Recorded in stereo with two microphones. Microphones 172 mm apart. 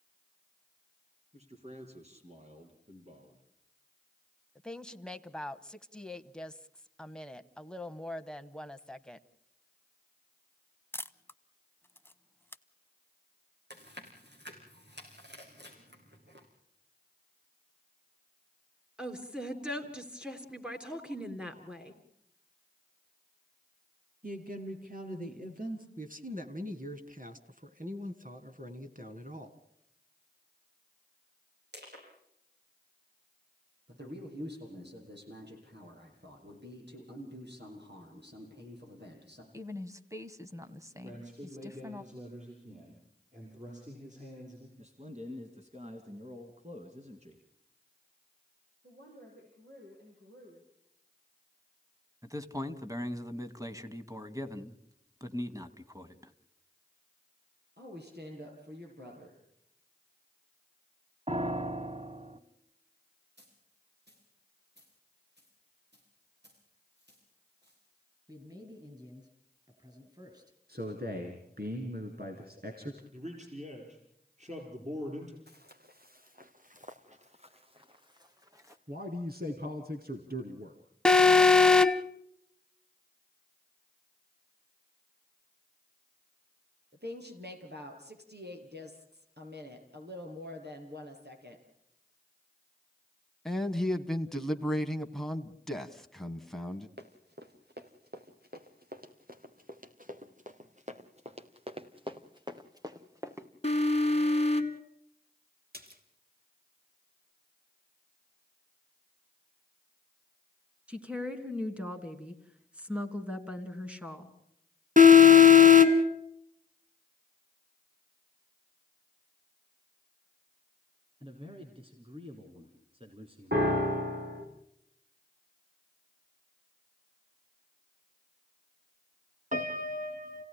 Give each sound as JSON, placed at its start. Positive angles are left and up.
{"t": 1.3, "sound": "a man speaking", "side_deg": -40, "distance_m": 5.5}
{"t": 4.5, "sound": "a woman speaking", "side_deg": 5, "distance_m": 1.0}
{"t": 10.9, "sound": "a camera shutter", "side_deg": 15, "distance_m": 0.7}
{"t": 13.7, "sound": "chewing", "side_deg": -85, "distance_m": 5.0}
{"t": 19.0, "sound": "a woman speaking", "side_deg": -5, "distance_m": 3.5}
{"t": 24.2, "sound": "a woman speaking", "side_deg": -55, "distance_m": 5.5}
{"t": 26.0, "sound": "a man speaking", "side_deg": -55, "distance_m": 2.0}
{"t": 31.7, "sound": "crushing", "side_deg": -80, "distance_m": 9.5}
{"t": 33.9, "sound": "a man speaking", "side_deg": -80, "distance_m": 8.5}
{"t": 39.5, "sound": "a woman speaking", "side_deg": -20, "distance_m": 1.3}
{"t": 41.0, "sound": "a man speaking", "side_deg": -45, "distance_m": 6.5}
{"t": 44.8, "sound": "a man speaking", "side_deg": -40, "distance_m": 2.5}
{"t": 48.8, "sound": "a woman speaking", "side_deg": -70, "distance_m": 6.5}
{"t": 52.2, "sound": "a man speaking", "side_deg": -20, "distance_m": 1.4}
{"t": 57.8, "sound": "a woman speaking", "side_deg": -75, "distance_m": 6.0}
{"t": 61.3, "sound": "a piano", "side_deg": -40, "distance_m": 1.4}
{"t": 63.4, "sound": "a dropped coin", "side_deg": -80, "distance_m": 9.5}
{"t": 68.3, "sound": "a man speaking", "side_deg": -25, "distance_m": 4.0}
{"t": 70.7, "sound": "a man speaking", "side_deg": -65, "distance_m": 3.0}
{"t": 73.1, "sound": "a man speaking", "side_deg": -45, "distance_m": 5.0}
{"t": 75.5, "sound": "footsteps", "side_deg": -70, "distance_m": 3.0}
{"t": 78.9, "sound": "a man speaking", "side_deg": -65, "distance_m": 2.0}
{"t": 81.0, "sound": "an alarm", "side_deg": 5, "distance_m": 1.0}
{"t": 86.9, "sound": "a woman speaking", "side_deg": -75, "distance_m": 4.5}
{"t": 93.5, "sound": "a man speaking", "side_deg": 0, "distance_m": 1.4}
{"t": 97.0, "sound": "running footsteps", "side_deg": -75, "distance_m": 3.5}
{"t": 103.6, "sound": "an alarm", "side_deg": 40, "distance_m": 2.0}
{"t": 105.7, "sound": "a splash", "side_deg": -65, "distance_m": 4.0}
{"t": 110.9, "sound": "a woman speaking", "side_deg": -5, "distance_m": 3.0}
{"t": 115.0, "sound": "an alarm", "side_deg": -50, "distance_m": 2.0}
{"t": 121.2, "sound": "a man speaking", "side_deg": -35, "distance_m": 2.5}
{"t": 123.5, "sound": "a piano", "side_deg": -80, "distance_m": 5.0}
{"t": 129.5, "sound": "a piano", "side_deg": -45, "distance_m": 2.5}